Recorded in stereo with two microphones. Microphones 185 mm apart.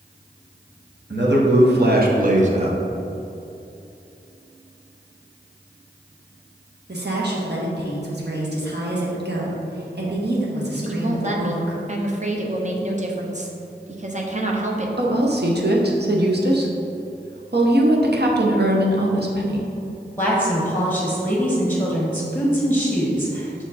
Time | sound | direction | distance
1.1 | a man speaking | 80° right | 1.2 m
6.9 | a woman speaking | 65° right (ahead or behind) | 1.4 m
10.8 | a woman speaking | 40° right (ahead or behind) | 0.8 m
15.0 | a woman speaking | 60° right (ahead or behind) | 0.8 m
20.2 | a woman speaking | 10° left (ahead or behind) | 1.4 m